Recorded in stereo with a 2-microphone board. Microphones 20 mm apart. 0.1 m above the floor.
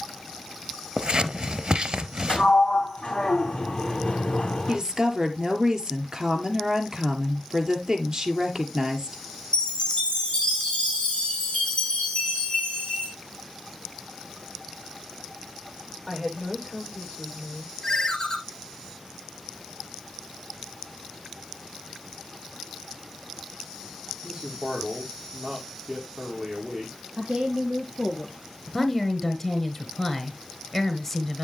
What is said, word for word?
He discovered no reason, common or uncommon, for the things she recognized. I had no compass with me. Missus Bartle, not yet thoroughly awake, obeyed and moved forward. Upon hearing D'Artagnan's reply, Aramis seemed to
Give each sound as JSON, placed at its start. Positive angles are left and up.
{"t": 1.0, "sound": "scissors", "side_deg": -50, "distance_m": 0.7}
{"t": 2.3, "sound": "a sliding door", "side_deg": 75, "distance_m": 2.0}
{"t": 4.7, "sound": "a woman speaking", "side_deg": -20, "distance_m": 1.9}
{"t": 9.5, "sound": "a chime", "side_deg": 70, "distance_m": 3.0}
{"t": 16.1, "sound": "a woman speaking", "side_deg": 15, "distance_m": 8.5}
{"t": 17.8, "sound": "a ringtone", "side_deg": 35, "distance_m": 1.6}
{"t": 24.2, "sound": "a man speaking", "side_deg": -25, "distance_m": 4.5}
{"t": 27.2, "sound": "a woman speaking", "side_deg": -55, "distance_m": 4.0}
{"t": 28.7, "sound": "a woman speaking", "side_deg": 20, "distance_m": 1.6}